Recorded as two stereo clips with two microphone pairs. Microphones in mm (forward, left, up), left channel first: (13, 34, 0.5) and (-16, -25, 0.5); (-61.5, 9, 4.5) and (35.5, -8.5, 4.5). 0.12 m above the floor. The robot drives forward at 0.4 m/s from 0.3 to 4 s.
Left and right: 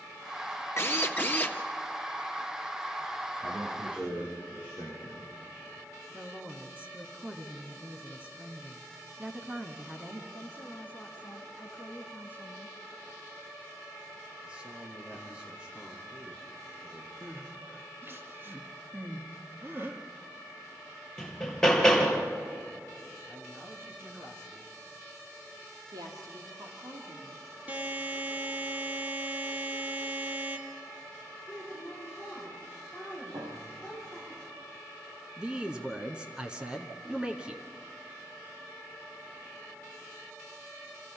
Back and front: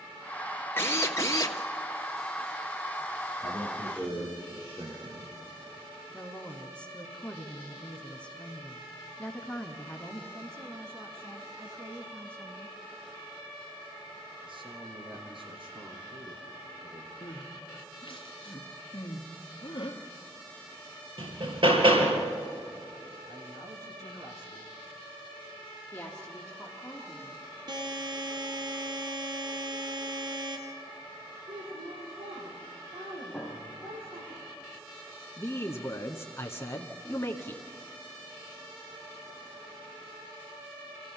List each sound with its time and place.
0.8 s a drill: 110° left, 1.3 m; by 1.6 s 125° left, 1.4 m
3.4 s a man speaking: 55° right, 7 m
6.1 s a woman speaking: 135° right, 1.6 m
10.3 s a woman speaking: 35° left, 1.2 m
14.4 s a man speaking: 40° right, 4 m
17.2 s crying: 165° right, 2 m
21.2 s hammering: 15° right, 3 m
23.3 s a man speaking: 60° right, 4 m
25.9 s a woman speaking: 115° right, 4 m
27.7 s a buzzer: 50° right, 1.9 m
31.5 s a woman speaking: 30° right, 7.5 m
33.3 s a piano: 110° right, 3 m
35.4 s a man speaking: 175° right, 1.2 m